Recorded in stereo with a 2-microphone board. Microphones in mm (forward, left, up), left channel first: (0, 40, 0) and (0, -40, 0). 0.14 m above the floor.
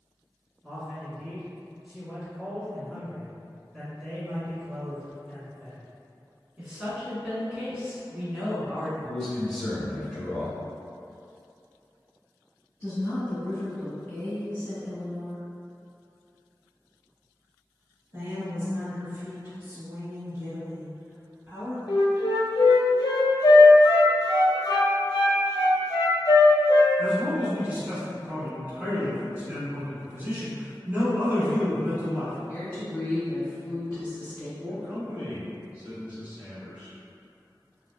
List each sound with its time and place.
0.6 s a man speaking: 5° right (ahead or behind), 1.6 m
6.6 s a woman speaking: 15° right (ahead or behind), 1.0 m
9.0 s a man speaking: 5° left (ahead or behind), 1.0 m
12.8 s a woman speaking: 30° left (ahead or behind), 1.5 m
18.1 s a woman speaking: 30° right (ahead or behind), 1.6 m
21.9 s a flute: 65° left (ahead or behind), 0.6 m
27.0 s a man speaking: 20° right (ahead or behind), 1.1 m
32.5 s a woman speaking: 25° left (ahead or behind), 1.3 m
34.6 s a man speaking: 20° right (ahead or behind), 1.4 m